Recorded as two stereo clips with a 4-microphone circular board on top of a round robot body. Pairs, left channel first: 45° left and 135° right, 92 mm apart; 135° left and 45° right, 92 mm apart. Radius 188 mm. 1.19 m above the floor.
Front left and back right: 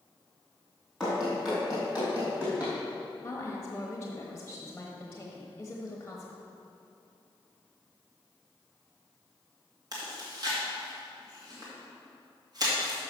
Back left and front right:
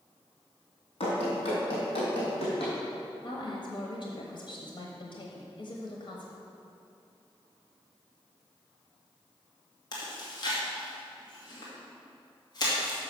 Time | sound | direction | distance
1.0 | running footsteps | 140° left | 2.5 m
3.2 | a woman speaking | 120° left | 1.2 m
9.9 | chewing | straight behind | 2 m